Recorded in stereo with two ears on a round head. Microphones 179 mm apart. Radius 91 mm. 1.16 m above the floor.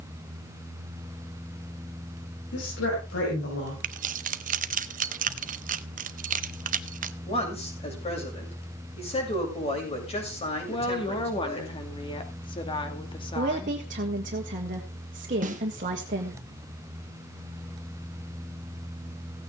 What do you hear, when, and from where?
2.5 s a woman speaking: 65° left (ahead or behind), 6 m; by 3.7 s 70° left (ahead or behind), 5 m
3.8 s keys jangling: 45° right (ahead or behind), 0.6 m
7.3 s a man speaking: 30° left (ahead or behind), 6.5 m
10.7 s a woman speaking: 25° left (ahead or behind), 2.5 m
13.3 s a woman speaking: 45° right (ahead or behind), 1.8 m
15.4 s a snare drum: 40° right (ahead or behind), 1.5 m